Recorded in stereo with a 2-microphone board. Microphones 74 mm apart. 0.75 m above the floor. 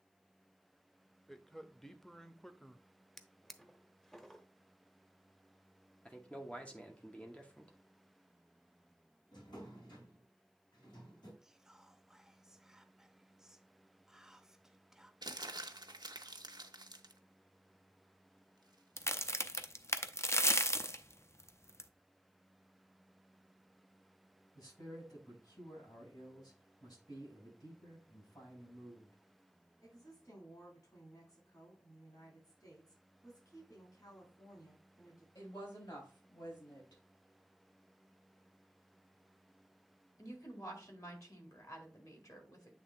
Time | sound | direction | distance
1.3 | a man speaking | 5° left (ahead or behind) | 0.7 m
3.2 | a drawer | 5° left (ahead or behind) | 0.7 m
6.0 | a man speaking | 15° left (ahead or behind) | 1.1 m
9.3 | a drawer | 90° left | 3.5 m
11.4 | whispering | 5° right (ahead or behind) | 0.6 m
15.2 | crumpling | 70° right (ahead or behind) | 0.8 m
19.0 | a crack | 40° left (ahead or behind) | 0.5 m
24.6 | a man speaking | 65° left (ahead or behind) | 5 m
29.8 | a woman speaking | 60° left (ahead or behind) | 3.5 m
35.4 | a woman speaking | 70° left (ahead or behind) | 4 m
40.2 | a woman speaking | 50° left (ahead or behind) | 2 m